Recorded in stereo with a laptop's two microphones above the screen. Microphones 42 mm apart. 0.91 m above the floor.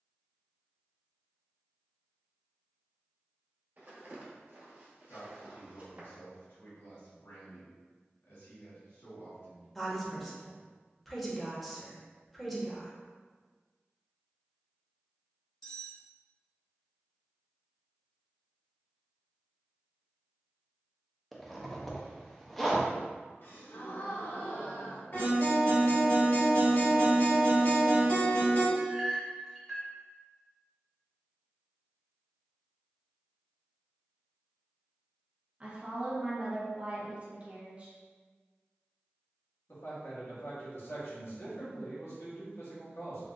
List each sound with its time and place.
3.8 s footsteps: 45° right (ahead or behind), 1.2 m; by 6.1 s 35° right (ahead or behind), 1.6 m
5.1 s a man speaking: 70° left (ahead or behind), 1.8 m
9.8 s a woman speaking: 5° left (ahead or behind), 1.1 m
15.6 s cutlery clinking: 20° left (ahead or behind), 1.2 m
21.3 s a zipper: 5° left (ahead or behind), 0.7 m
23.4 s a gasp: 50° left (ahead or behind), 0.6 m
25.1 s a guitar: 55° left (ahead or behind), 1.9 m
28.8 s a clink: 5° right (ahead or behind), 1.1 m
35.6 s a woman speaking: 25° right (ahead or behind), 1.0 m
39.7 s a man speaking: 80° left, 1.4 m